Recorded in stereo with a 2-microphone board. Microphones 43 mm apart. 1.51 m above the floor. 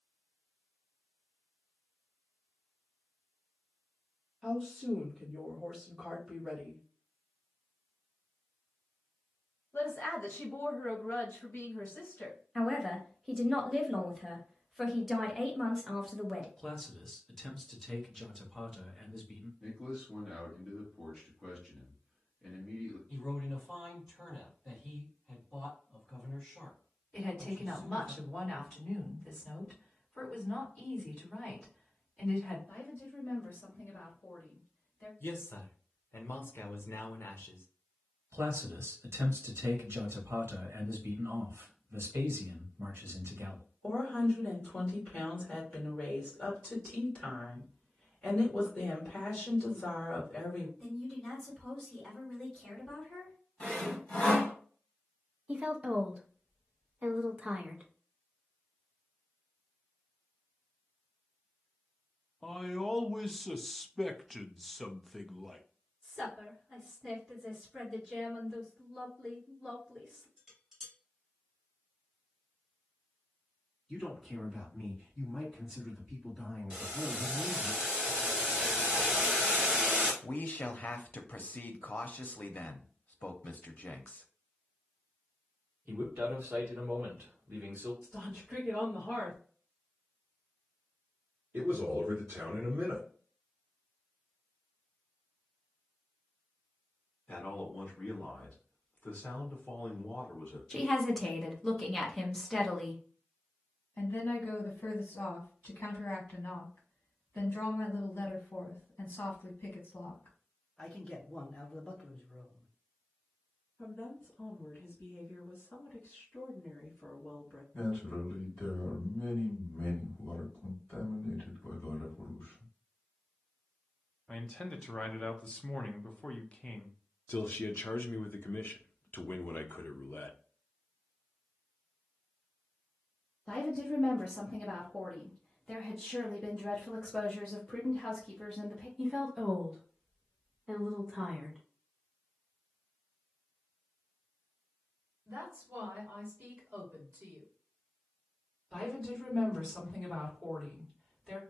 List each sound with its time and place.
4.4 s a woman speaking: 10° right (ahead or behind), 1.7 m
9.7 s a woman speaking: 50° left (ahead or behind), 1.6 m
12.6 s a man speaking: 5° right (ahead or behind), 1.1 m
16.6 s a man speaking: 5° left (ahead or behind), 1.0 m
19.6 s a man speaking: 5° right (ahead or behind), 1.6 m
23.1 s a man speaking: 5° left (ahead or behind), 2.5 m
27.1 s a woman speaking: 10° left (ahead or behind), 2.5 m
32.7 s a woman speaking: 40° left (ahead or behind), 1.7 m
35.2 s a man speaking: 60° left (ahead or behind), 0.8 m
38.3 s a man speaking: 80° right, 1.1 m
43.8 s a woman speaking: 25° left (ahead or behind), 2.5 m
50.8 s a woman speaking: 5° left (ahead or behind), 2.5 m
53.6 s sawing: 20° left (ahead or behind), 1.8 m
55.5 s a woman speaking: 30° right (ahead or behind), 0.6 m
62.4 s a man speaking: centre (ahead or behind), 0.5 m
66.0 s a woman speaking: 10° left (ahead or behind), 2.5 m
70.4 s dishes clattering: 5° right (ahead or behind), 2 m
73.9 s a man speaking: 5° right (ahead or behind), 2.5 m
76.7 s boiling: 25° right (ahead or behind), 1.5 m
80.2 s a man speaking: 40° left (ahead or behind), 0.6 m
85.9 s a man speaking: 50° right (ahead or behind), 1.3 m
88.0 s a woman speaking: 15° left (ahead or behind), 2.0 m
91.5 s a man speaking: 60° right (ahead or behind), 1.2 m
97.3 s a man speaking: 30° left (ahead or behind), 1.5 m
100.7 s a woman speaking: 10° left (ahead or behind), 1.0 m
104.0 s a woman speaking: 50° left (ahead or behind), 1.6 m
110.8 s a man speaking: 25° left (ahead or behind), 1.3 m
113.8 s a woman speaking: 45° left (ahead or behind), 2.5 m
117.7 s a man speaking: 40° left (ahead or behind), 2.5 m
124.3 s a man speaking: 30° left (ahead or behind), 0.7 m
127.3 s a man speaking: 50° left (ahead or behind), 0.5 m
133.5 s a woman speaking: 15° left (ahead or behind), 0.8 m
139.0 s a woman speaking: 5° right (ahead or behind), 0.9 m
145.3 s a woman speaking: 40° right (ahead or behind), 1.5 m
148.7 s a woman speaking: 5° left (ahead or behind), 2.5 m